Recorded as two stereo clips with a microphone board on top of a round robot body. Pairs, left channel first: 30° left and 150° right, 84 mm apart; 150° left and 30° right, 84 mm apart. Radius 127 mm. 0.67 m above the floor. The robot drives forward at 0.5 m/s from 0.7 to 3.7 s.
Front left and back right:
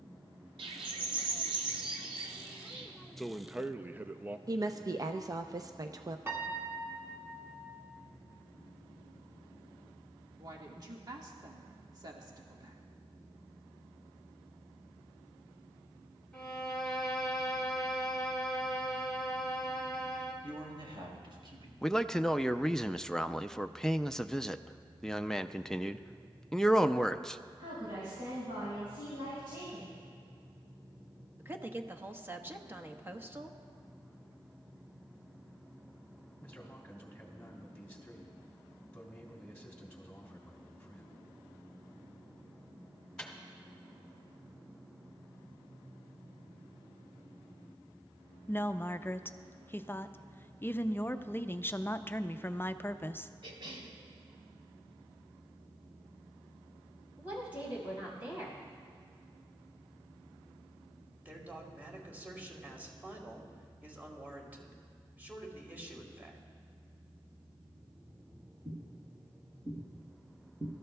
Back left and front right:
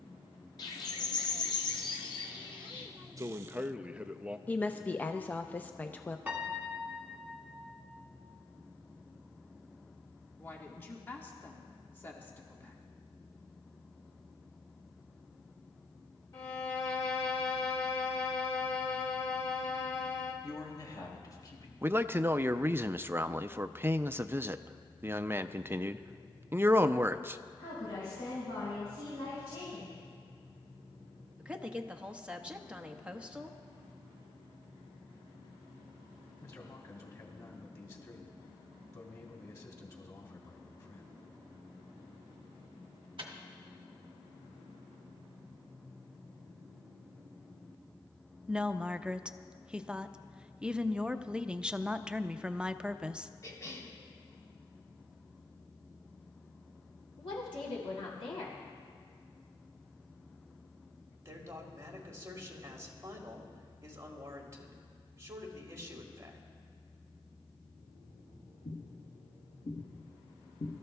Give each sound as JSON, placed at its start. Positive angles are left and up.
{"t": 0.6, "sound": "a bird", "azimuth_deg": -170, "distance_m": 0.5}
{"t": 3.2, "sound": "a man speaking", "azimuth_deg": -55, "distance_m": 0.6}
{"t": 4.5, "sound": "a woman speaking", "azimuth_deg": -145, "distance_m": 0.7}
{"t": 6.3, "sound": "a piano", "azimuth_deg": -95, "distance_m": 1.5}
{"t": 10.4, "sound": "a woman speaking", "azimuth_deg": -150, "distance_m": 1.5}
{"t": 16.3, "sound": "a violin", "azimuth_deg": 115, "distance_m": 2.5}
{"t": 20.4, "sound": "a man speaking", "azimuth_deg": -170, "distance_m": 3.5}
{"t": 21.8, "sound": "a man speaking", "azimuth_deg": -50, "distance_m": 0.5}
{"t": 27.6, "sound": "a woman speaking", "azimuth_deg": 175, "distance_m": 5.5}
{"t": 31.4, "sound": "a woman speaking", "azimuth_deg": -100, "distance_m": 1.2}
{"t": 36.4, "sound": "a man speaking", "azimuth_deg": 105, "distance_m": 3.0}
{"t": 43.2, "sound": "a microwave", "azimuth_deg": -55, "distance_m": 1.8}
{"t": 48.5, "sound": "a woman speaking", "azimuth_deg": 30, "distance_m": 0.6}
{"t": 53.4, "sound": "a cough", "azimuth_deg": -160, "distance_m": 3.0}
{"t": 57.2, "sound": "a woman speaking", "azimuth_deg": 140, "distance_m": 5.5}
{"t": 61.2, "sound": "a man speaking", "azimuth_deg": -85, "distance_m": 2.5}
{"t": 68.1, "sound": "footsteps", "azimuth_deg": 160, "distance_m": 5.5}